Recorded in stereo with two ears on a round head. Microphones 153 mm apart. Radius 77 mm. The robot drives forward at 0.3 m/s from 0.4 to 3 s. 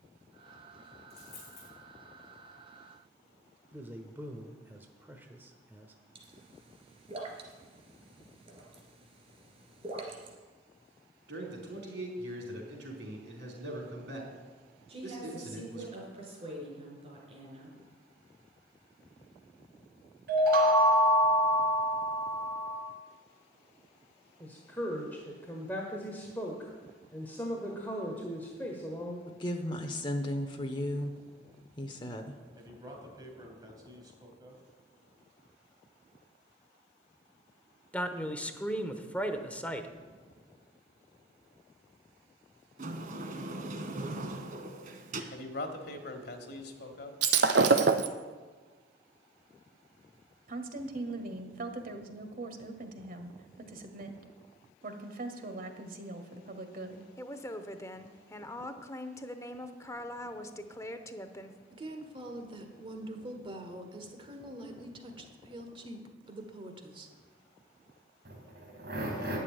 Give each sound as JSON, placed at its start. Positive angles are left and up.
{"t": 1.1, "sound": "a dropped coin", "side_deg": 35, "distance_m": 7.0}
{"t": 3.7, "sound": "a man speaking", "side_deg": -10, "distance_m": 1.0}
{"t": 6.2, "sound": "a pop", "side_deg": -30, "distance_m": 2.5}
{"t": 11.3, "sound": "a man speaking", "side_deg": -70, "distance_m": 4.5}
{"t": 14.9, "sound": "a woman speaking", "side_deg": -35, "distance_m": 5.0}
{"t": 20.3, "sound": "a chime", "side_deg": -65, "distance_m": 3.5}
{"t": 24.4, "sound": "a woman speaking", "side_deg": 10, "distance_m": 1.5}
{"t": 29.3, "sound": "a woman speaking", "side_deg": 25, "distance_m": 0.9}
{"t": 32.6, "sound": "a man speaking", "side_deg": -20, "distance_m": 3.0}
{"t": 37.9, "sound": "a man speaking", "side_deg": 10, "distance_m": 0.9}
{"t": 42.8, "sound": "a sliding door", "side_deg": -50, "distance_m": 1.4}
{"t": 45.3, "sound": "a man speaking", "side_deg": 65, "distance_m": 1.7}
{"t": 47.2, "sound": "breaking glass", "side_deg": -75, "distance_m": 1.2}
{"t": 50.5, "sound": "a woman speaking", "side_deg": -55, "distance_m": 1.6}
{"t": 57.2, "sound": "a woman speaking", "side_deg": 15, "distance_m": 0.8}
{"t": 61.7, "sound": "a woman speaking", "side_deg": -30, "distance_m": 1.4}
{"t": 68.2, "sound": "a drill", "side_deg": -60, "distance_m": 3.5}